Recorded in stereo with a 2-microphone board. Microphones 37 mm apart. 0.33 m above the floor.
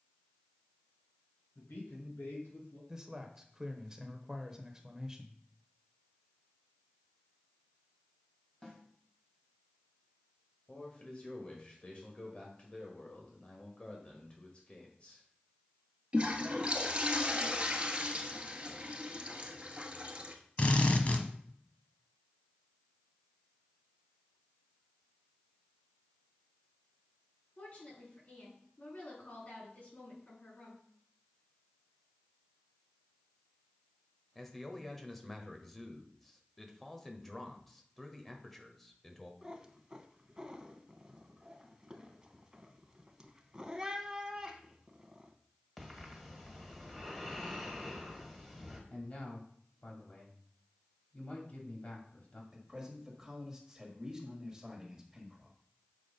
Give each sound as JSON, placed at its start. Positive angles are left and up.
{"t": 1.6, "sound": "a man speaking", "side_deg": 70, "distance_m": 4.5}
{"t": 2.9, "sound": "a man speaking", "side_deg": -20, "distance_m": 1.0}
{"t": 8.6, "sound": "a snare drum", "side_deg": 20, "distance_m": 2.5}
{"t": 10.7, "sound": "a man speaking", "side_deg": 30, "distance_m": 1.6}
{"t": 16.1, "sound": "a toilet flushing", "side_deg": -30, "distance_m": 1.2}
{"t": 20.6, "sound": "a drill", "side_deg": 40, "distance_m": 0.9}
{"t": 27.6, "sound": "a woman speaking", "side_deg": 40, "distance_m": 4.0}
{"t": 34.4, "sound": "a man speaking", "side_deg": 5, "distance_m": 1.0}
{"t": 39.4, "sound": "a cat meowing", "side_deg": -20, "distance_m": 0.8}
{"t": 45.8, "sound": "breathing", "side_deg": 5, "distance_m": 1.6}
{"t": 48.9, "sound": "a man speaking", "side_deg": 40, "distance_m": 1.4}
{"t": 52.5, "sound": "a man speaking", "side_deg": -20, "distance_m": 1.7}